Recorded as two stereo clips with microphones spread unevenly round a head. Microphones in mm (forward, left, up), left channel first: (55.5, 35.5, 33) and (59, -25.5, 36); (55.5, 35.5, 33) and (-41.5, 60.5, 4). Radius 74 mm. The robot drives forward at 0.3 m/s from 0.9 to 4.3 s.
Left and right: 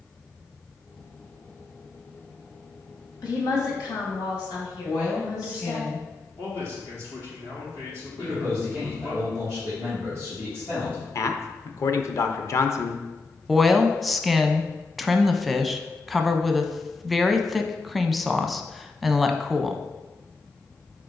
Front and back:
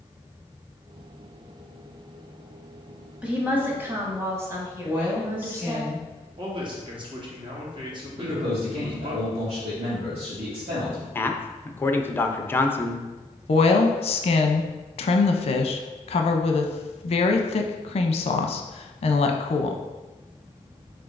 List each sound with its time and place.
3.2 s a woman speaking: 90° left, 1.3 m; by 5.8 s 105° left, 1.3 m
4.8 s a woman speaking: 90° left, 1.8 m
6.4 s a man speaking: 145° left, 1.3 m
8.2 s a man speaking: 150° left, 1.9 m
11.2 s a man speaking: 60° left, 0.6 m
13.5 s a woman speaking: 5° left, 0.6 m